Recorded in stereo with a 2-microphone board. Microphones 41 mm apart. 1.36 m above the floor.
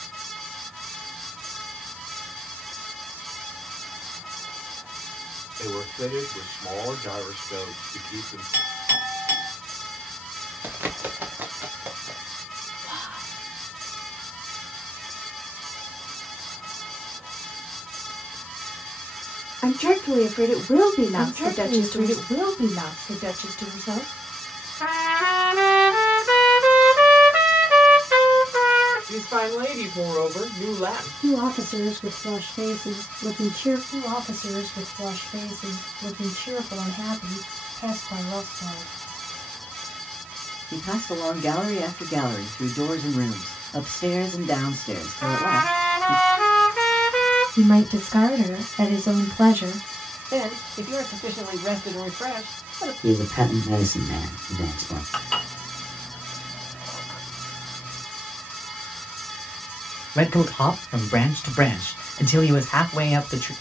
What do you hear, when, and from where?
5.6 s a man speaking: 85° right, 1.5 m
8.5 s a clink: 75° right (ahead or behind), 1.1 m
10.6 s a bird: 55° right (ahead or behind), 0.6 m
12.8 s whispering: 45° right (ahead or behind), 0.8 m
19.6 s a woman speaking: 25° left (ahead or behind), 1.0 m
21.2 s a woman speaking: 65° right (ahead or behind), 1.3 m
24.8 s a trumpet: 40° right (ahead or behind), 1.0 m
29.1 s a woman speaking: 70° right (ahead or behind), 1.4 m
31.2 s a woman speaking: 60° right (ahead or behind), 0.7 m
33.9 s a woman speaking: 80° right, 1.7 m
40.7 s a man speaking: 25° left (ahead or behind), 0.8 m
45.2 s a trumpet: 10° left (ahead or behind), 1.1 m
47.6 s a woman speaking: 65° right (ahead or behind), 1.3 m
50.3 s a man speaking: 80° right, 0.7 m
53.0 s a man speaking: 70° right (ahead or behind), 1.6 m
55.1 s dishes clattering: 20° left (ahead or behind), 0.6 m
60.1 s a man speaking: 55° left (ahead or behind), 0.9 m